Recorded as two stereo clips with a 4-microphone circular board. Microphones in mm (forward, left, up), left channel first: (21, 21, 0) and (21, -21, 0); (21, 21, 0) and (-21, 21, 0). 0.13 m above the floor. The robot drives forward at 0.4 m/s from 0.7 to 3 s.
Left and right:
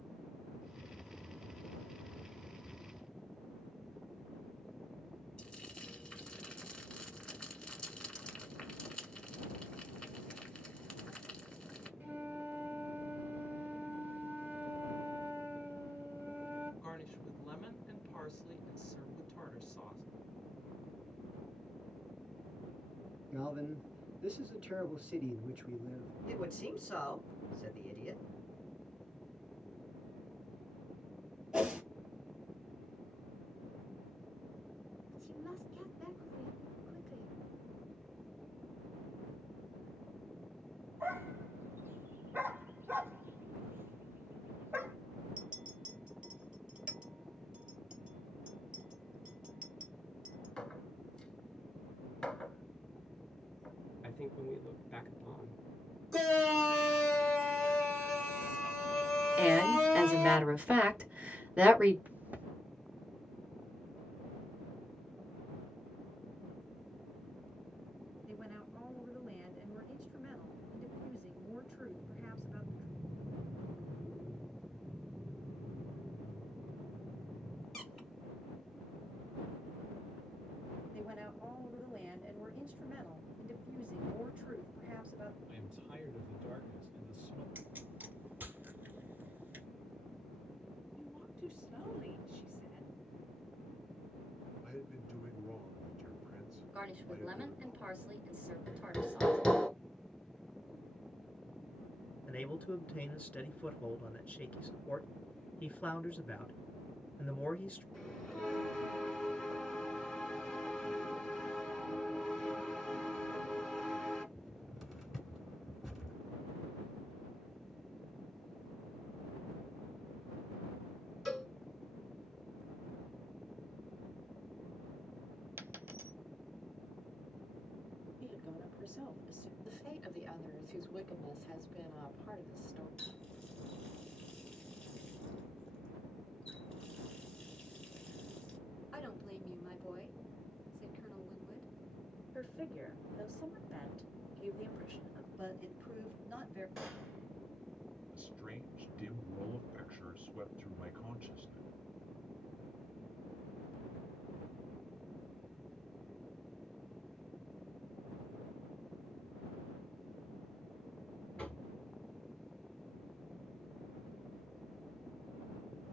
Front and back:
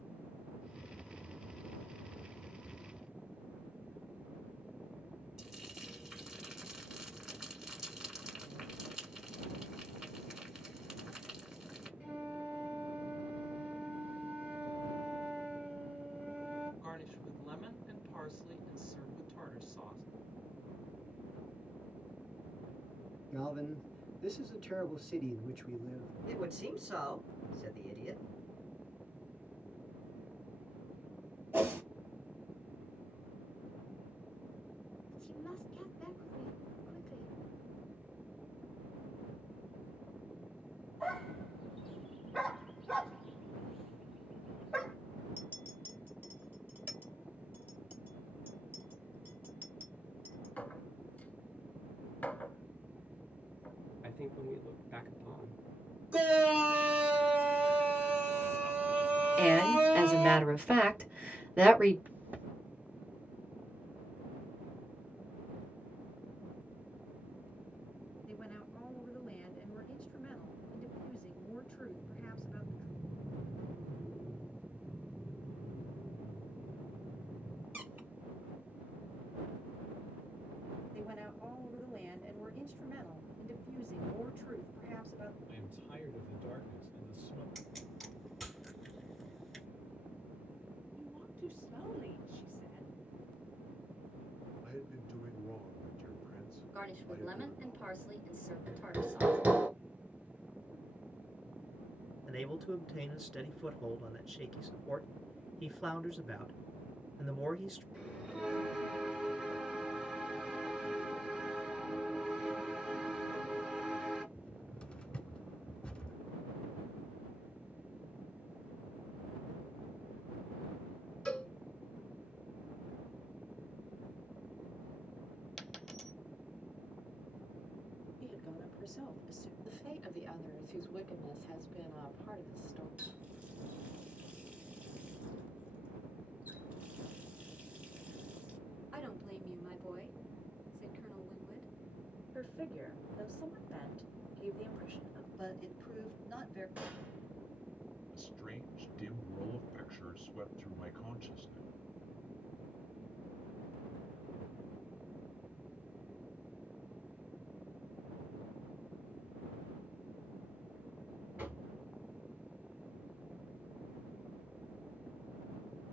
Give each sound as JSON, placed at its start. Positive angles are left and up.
{"t": 5.4, "sound": "frying", "azimuth_deg": 125, "distance_m": 0.9}
{"t": 12.0, "sound": "a flute", "azimuth_deg": -125, "distance_m": 1.5}
{"t": 16.8, "sound": "a woman speaking", "azimuth_deg": 140, "distance_m": 1.5}
{"t": 23.3, "sound": "a man speaking", "azimuth_deg": -120, "distance_m": 1.3}
{"t": 26.3, "sound": "a man speaking", "azimuth_deg": 150, "distance_m": 1.3}
{"t": 31.5, "sound": "a whoosh", "azimuth_deg": -160, "distance_m": 1.1}
{"t": 35.1, "sound": "a woman speaking", "azimuth_deg": -5, "distance_m": 1.1}
{"t": 41.0, "sound": "a dog barking", "azimuth_deg": -95, "distance_m": 0.8}
{"t": 45.4, "sound": "a clink", "azimuth_deg": -155, "distance_m": 1.9}
{"t": 50.6, "sound": "a clink", "azimuth_deg": 30, "distance_m": 0.8}
{"t": 54.0, "sound": "a man speaking", "azimuth_deg": 140, "distance_m": 1.8}
{"t": 56.1, "sound": "a shout", "azimuth_deg": 170, "distance_m": 1.5}
{"t": 59.4, "sound": "a woman speaking", "azimuth_deg": -145, "distance_m": 1.5}
{"t": 62.0, "sound": "a crack", "azimuth_deg": -140, "distance_m": 1.0}
{"t": 68.3, "sound": "a woman speaking", "azimuth_deg": -30, "distance_m": 1.1}
{"t": 71.9, "sound": "breathing", "azimuth_deg": -115, "distance_m": 1.0}
{"t": 77.7, "sound": "a squeak", "azimuth_deg": 180, "distance_m": 1.8}
{"t": 80.9, "sound": "a woman speaking", "azimuth_deg": -155, "distance_m": 2.0}
{"t": 85.5, "sound": "a man speaking", "azimuth_deg": -160, "distance_m": 2.0}
{"t": 87.5, "sound": "a pop", "azimuth_deg": -90, "distance_m": 1.8}
{"t": 91.0, "sound": "a woman speaking", "azimuth_deg": -160, "distance_m": 2.5}
{"t": 94.6, "sound": "a man speaking", "azimuth_deg": -170, "distance_m": 1.1}
{"t": 96.7, "sound": "a woman speaking", "azimuth_deg": -145, "distance_m": 1.9}
{"t": 98.7, "sound": "hammering", "azimuth_deg": 165, "distance_m": 1.0}
{"t": 102.3, "sound": "a man speaking", "azimuth_deg": 110, "distance_m": 1.2}
{"t": 107.9, "sound": "a bell", "azimuth_deg": 160, "distance_m": 1.1}
{"t": 114.3, "sound": "a cupboard door", "azimuth_deg": -10, "distance_m": 0.9}
{"t": 121.2, "sound": "a cowbell", "azimuth_deg": 5, "distance_m": 0.8}
{"t": 125.6, "sound": "a dropped coin", "azimuth_deg": -90, "distance_m": 0.5}
{"t": 128.2, "sound": "a woman speaking", "azimuth_deg": -105, "distance_m": 1.6}
{"t": 129.7, "sound": "a woman speaking", "azimuth_deg": 165, "distance_m": 1.6}
{"t": 133.0, "sound": "a running tap", "azimuth_deg": 150, "distance_m": 1.0}
{"t": 138.9, "sound": "a woman speaking", "azimuth_deg": 160, "distance_m": 1.5}
{"t": 142.3, "sound": "a woman speaking", "azimuth_deg": 175, "distance_m": 1.8}
{"t": 145.4, "sound": "a woman speaking", "azimuth_deg": -135, "distance_m": 2.0}
{"t": 146.8, "sound": "a gunshot", "azimuth_deg": -175, "distance_m": 1.4}
{"t": 148.1, "sound": "a man speaking", "azimuth_deg": -120, "distance_m": 1.3}
{"t": 161.4, "sound": "knocking", "azimuth_deg": 145, "distance_m": 1.5}